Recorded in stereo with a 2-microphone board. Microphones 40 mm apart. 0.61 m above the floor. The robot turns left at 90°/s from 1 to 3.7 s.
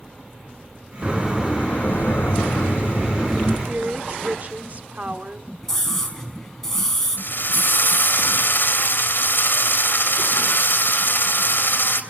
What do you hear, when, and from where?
1.0 s a door slam: 145° right, 4.5 m; by 3.6 s 15° right, 4.5 m
3.7 s a woman speaking: 40° right (ahead or behind), 1.6 m
5.6 s a scream: 10° left (ahead or behind), 6 m
7.2 s a drill: 55° left (ahead or behind), 3 m